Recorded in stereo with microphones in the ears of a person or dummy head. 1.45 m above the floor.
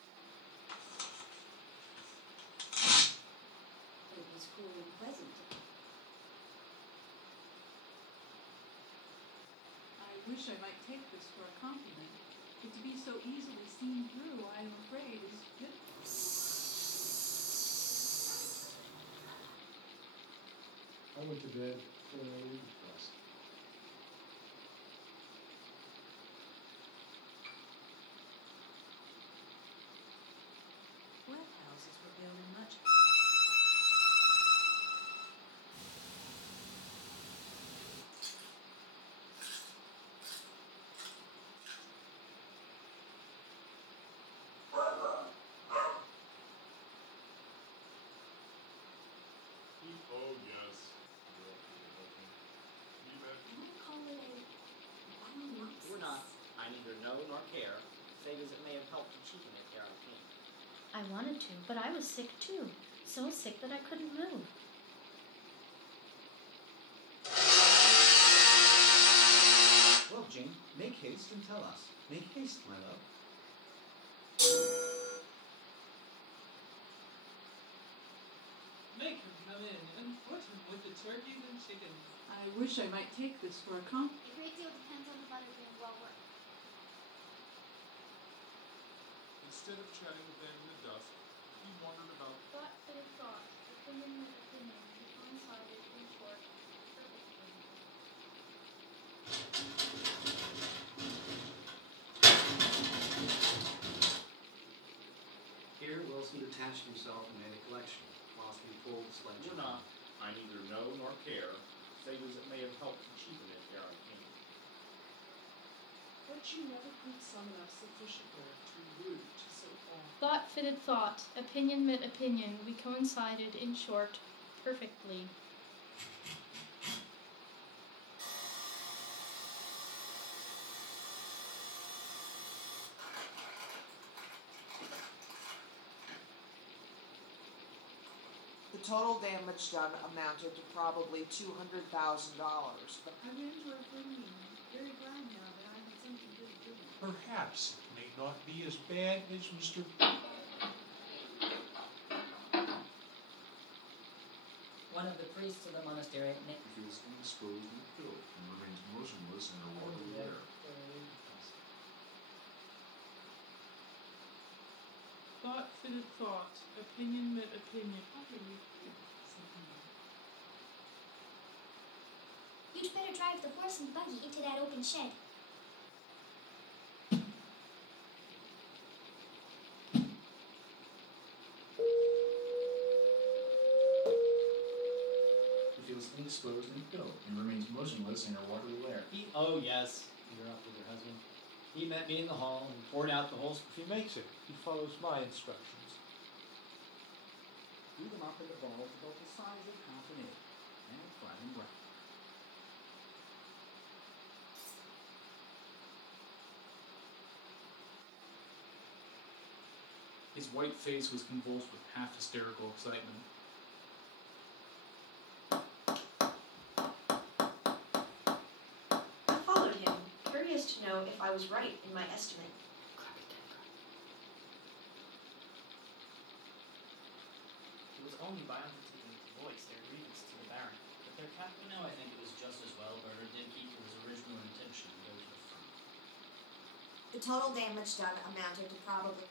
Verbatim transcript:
It was cool and pleasant. I wish I might take this for a compliment, but to be so easily seen through, I am afraid, is good. I went to bed thoroughly depressed. Wet houses were built in much. Oh yes. We're not. I neither know nor care, save as it may have helped to cheapen it ere I came. I wanted to, but I was sick too. So sick that I couldn't move. Well, Jane, make haste and tell us. Make haste, my love. Make him come in and put him with the turkeys and chickens. I wish I might take this for a compliment. A great deal depends on the butter being well worked. Instead of chatting with them in the dusk, he wandered about. Thought that it thought, opinion with opinion, he coincided in short, perfectly. Here, Wilson detached himself and made a collection, whilst we pulled the sledge. We're not. I neither know nor care, save as it may have helped to cheapen it ere I came. But you never could summon up sufficient nerve to root to so far. Thought fitted thought, opinion met opinion, we coincided, in short, perfectly. The total damage done amounted to probably two hundred thousand dollars. But I ran to our friend, very glad now that I had something good to do. Perhaps it may not be as bad as Mister One of the priests of the monastery at Nick feels indisposed and ill and remains motionless in her watery air. Thought fitted thought, opinion met opinion. You'd better drive the horse and buggy into that open shed. He feels indisposed and ill and remains motionless in her watery lair. He, oh yes, interrupted her husband. He met me in the hall and poured out the whole... If he makes it, he follows my instructions. Do them up in the balls about the size of half an egg, and fry them brown. His white face was convulsed with half-hysterical excitement. I followed him, curious to know if I was right in my estimate. It was only by undertaking his voice their grievance to the Baron, but their captain... No, I think it was just as well Bernard did keep to his original intention and go to the front. The total damage done amounted to probably...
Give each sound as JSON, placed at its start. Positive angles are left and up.
{"t": 0.7, "sound": "tearing paper", "side_deg": 50, "distance_m": 0.6}
{"t": 4.1, "sound": "a woman speaking", "side_deg": -50, "distance_m": 1.9}
{"t": 5.5, "sound": "a rattle", "side_deg": 50, "distance_m": 1.2}
{"t": 10.0, "sound": "a woman speaking", "side_deg": 60, "distance_m": 0.7}
{"t": 15.9, "sound": "a hiss", "side_deg": -70, "distance_m": 0.6}
{"t": 21.1, "sound": "a man speaking", "side_deg": -45, "distance_m": 1.6}
{"t": 27.4, "sound": "a piano", "side_deg": 30, "distance_m": 1.0}
{"t": 31.3, "sound": "a woman speaking", "side_deg": 70, "distance_m": 0.7}
{"t": 32.9, "sound": "a violin", "side_deg": 50, "distance_m": 1.0}
{"t": 35.7, "sound": "ticking", "side_deg": -40, "distance_m": 2.5}
{"t": 38.1, "sound": "chewing", "side_deg": -45, "distance_m": 0.9}
{"t": 44.7, "sound": "a shout", "side_deg": -85, "distance_m": 1.1}
{"t": 49.8, "sound": "a man speaking", "side_deg": -10, "distance_m": 0.6}
{"t": 53.5, "sound": "a woman speaking", "side_deg": -80, "distance_m": 2.0}
{"t": 55.8, "sound": "a man speaking", "side_deg": -80, "distance_m": 1.0}
{"t": 60.9, "sound": "a woman speaking", "side_deg": 5, "distance_m": 0.8}
{"t": 67.2, "sound": "a blender", "side_deg": 55, "distance_m": 1.5}
{"t": 70.1, "sound": "a man speaking", "side_deg": -40, "distance_m": 0.7}
{"t": 74.4, "sound": "a chime", "side_deg": -25, "distance_m": 1.9}
{"t": 78.9, "sound": "a woman speaking", "side_deg": -35, "distance_m": 2.0}
{"t": 82.3, "sound": "a woman speaking", "side_deg": -65, "distance_m": 0.6}
{"t": 84.2, "sound": "a woman speaking", "side_deg": -10, "distance_m": 0.5}
{"t": 89.4, "sound": "a man speaking", "side_deg": 80, "distance_m": 0.8}
{"t": 92.5, "sound": "a woman speaking", "side_deg": -15, "distance_m": 1.5}
{"t": 99.3, "sound": "a rattle", "side_deg": -20, "distance_m": 1.3}
{"t": 105.8, "sound": "a man speaking", "side_deg": -60, "distance_m": 1.6}
{"t": 109.4, "sound": "a man speaking", "side_deg": -50, "distance_m": 1.6}
{"t": 116.3, "sound": "a woman speaking", "side_deg": -50, "distance_m": 1.8}
{"t": 120.2, "sound": "a woman speaking", "side_deg": 40, "distance_m": 0.6}
{"t": 126.0, "sound": "a zipper", "side_deg": -5, "distance_m": 0.9}
{"t": 128.2, "sound": "sawing", "side_deg": -40, "distance_m": 2.0}
{"t": 133.0, "sound": "crumpling", "side_deg": -55, "distance_m": 2.0}
{"t": 138.7, "sound": "a woman speaking", "side_deg": 35, "distance_m": 0.6}
{"t": 143.2, "sound": "a woman speaking", "side_deg": -40, "distance_m": 1.4}
{"t": 147.0, "sound": "a man speaking", "side_deg": -60, "distance_m": 1.1}
{"t": 150.0, "sound": "a door slam", "side_deg": 50, "distance_m": 1.2}
{"t": 154.9, "sound": "a man speaking", "side_deg": 50, "distance_m": 1.4}
{"t": 156.6, "sound": "a man speaking", "side_deg": -50, "distance_m": 0.6}
{"t": 159.7, "sound": "a man speaking", "side_deg": -45, "distance_m": 2.0}
{"t": 165.4, "sound": "a woman speaking", "side_deg": 45, "distance_m": 0.8}
{"t": 168.1, "sound": "a woman speaking", "side_deg": -45, "distance_m": 2.5}
{"t": 172.7, "sound": "a woman speaking", "side_deg": 70, "distance_m": 1.2}
{"t": 177.1, "sound": "a whoosh", "side_deg": 45, "distance_m": 0.6}
{"t": 181.8, "sound": "an alarm", "side_deg": -55, "distance_m": 1.4}
{"t": 185.8, "sound": "a man speaking", "side_deg": -65, "distance_m": 1.4}
{"t": 189.1, "sound": "a man speaking", "side_deg": 30, "distance_m": 0.9}
{"t": 193.7, "sound": "a man speaking", "side_deg": 30, "distance_m": 0.6}
{"t": 198.0, "sound": "a man speaking", "side_deg": 50, "distance_m": 0.5}
{"t": 204.6, "sound": "cutlery clinking", "side_deg": -40, "distance_m": 2.0}
{"t": 210.3, "sound": "a man speaking", "side_deg": 70, "distance_m": 1.1}
{"t": 215.5, "sound": "tapping", "side_deg": 50, "distance_m": 0.7}
{"t": 219.3, "sound": "a woman speaking", "side_deg": -80, "distance_m": 1.8}
{"t": 222.8, "sound": "whispering", "side_deg": -80, "distance_m": 1.8}
{"t": 228.0, "sound": "a man speaking", "side_deg": -20, "distance_m": 0.7}
{"t": 231.6, "sound": "a man speaking", "side_deg": -40, "distance_m": 2.0}
{"t": 237.1, "sound": "a woman speaking", "side_deg": 75, "distance_m": 1.1}